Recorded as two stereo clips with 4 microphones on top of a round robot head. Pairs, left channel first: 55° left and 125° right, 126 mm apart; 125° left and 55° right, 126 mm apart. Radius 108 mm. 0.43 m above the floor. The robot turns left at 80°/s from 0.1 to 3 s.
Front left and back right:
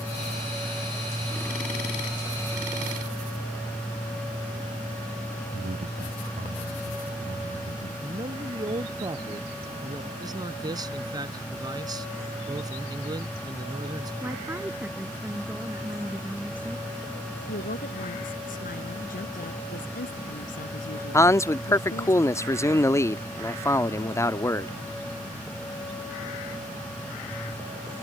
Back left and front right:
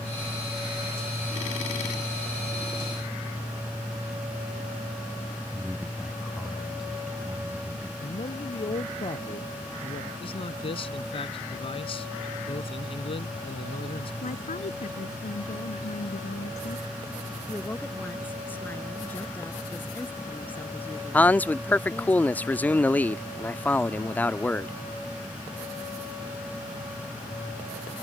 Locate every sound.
5.5 s a man speaking: 140° right
8.0 s a man speaking: straight behind
10.2 s a man speaking: 175° left
14.2 s a woman speaking: 155° left
17.5 s a woman speaking: 50° left
21.1 s a man speaking: 70° left